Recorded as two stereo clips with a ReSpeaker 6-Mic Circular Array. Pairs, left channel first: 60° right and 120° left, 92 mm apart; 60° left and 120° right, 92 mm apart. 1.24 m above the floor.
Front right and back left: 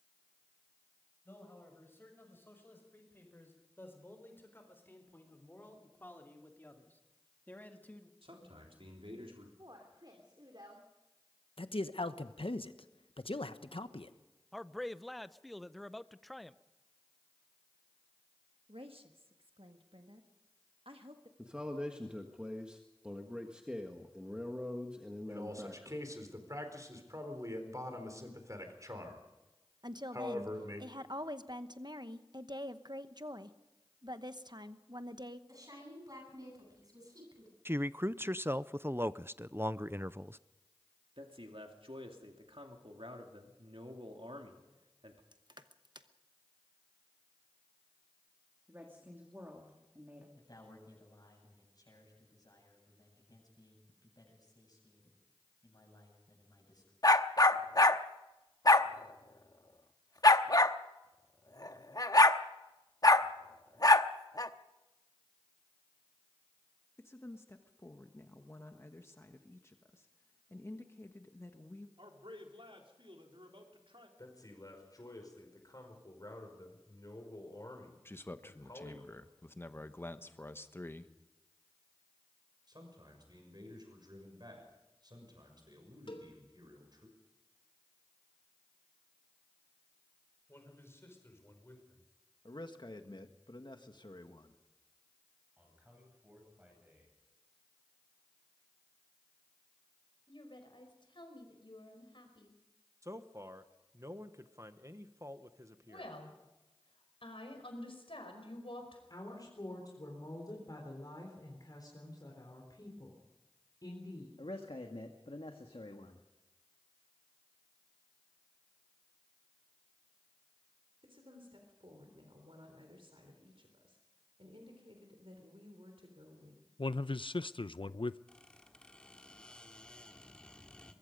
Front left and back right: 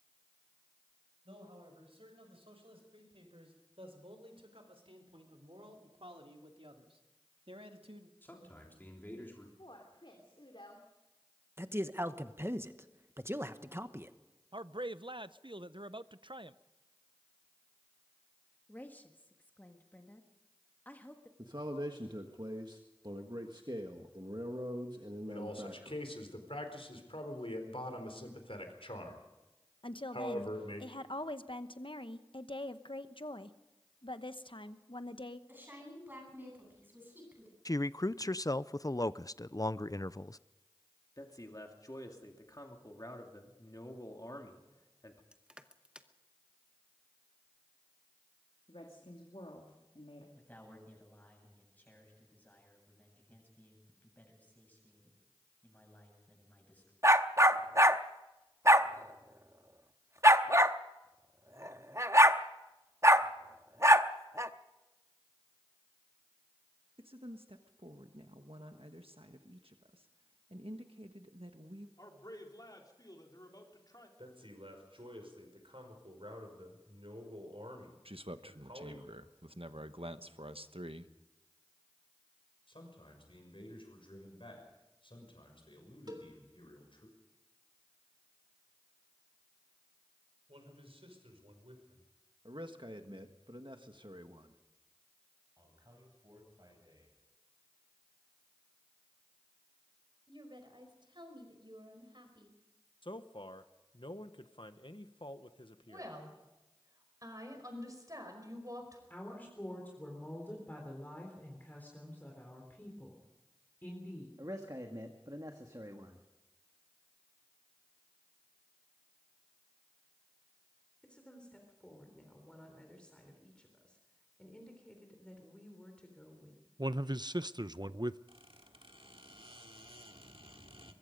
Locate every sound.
1.2 s a man speaking: 125° right, 7 m; by 8.1 s 130° right, 1.8 m
8.2 s a man speaking: 125° left, 3.5 m
9.6 s a woman speaking: 85° left, 3 m
11.6 s a man speaking: 60° right, 1.1 m
14.5 s a man speaking: 150° right, 0.6 m
18.7 s a woman speaking: 130° left, 1.6 m
21.4 s a man speaking: 160° right, 1.6 m
25.3 s a man speaking: 65° left, 4 m
29.8 s a woman speaking: 80° left, 1.1 m
35.5 s a woman speaking: 170° left, 10 m
37.6 s a man speaking: 70° left, 0.5 m
41.2 s a man speaking: 105° left, 2 m
45.3 s crushing: 160° left, 1.0 m
48.7 s a woman speaking: 55° left, 3 m
50.4 s a man speaking: 15° right, 8.5 m
57.0 s a dog barking: 80° right, 0.8 m
67.0 s a woman speaking: 120° right, 1.2 m
72.0 s a man speaking: 105° left, 4 m
74.2 s a man speaking: 105° right, 5.5 m
78.0 s a man speaking: 125° right, 1.1 m
82.7 s a man speaking: 80° left, 7 m
86.1 s a cowbell: 80° right, 3 m
90.5 s a man speaking: 120° right, 5 m
92.5 s a man speaking: 95° right, 1.8 m
95.6 s a man speaking: 165° right, 8 m
100.3 s a woman speaking: 90° right, 5 m
103.0 s a man speaking: 70° left, 1.3 m
105.9 s a woman speaking: 70° right, 5.5 m
109.1 s a woman speaking: 15° right, 4 m
114.4 s a man speaking: 75° right, 1.6 m
121.0 s a woman speaking: 135° left, 3.5 m
126.8 s a man speaking: 80° right, 0.6 m
128.3 s a squeak: 140° right, 1.8 m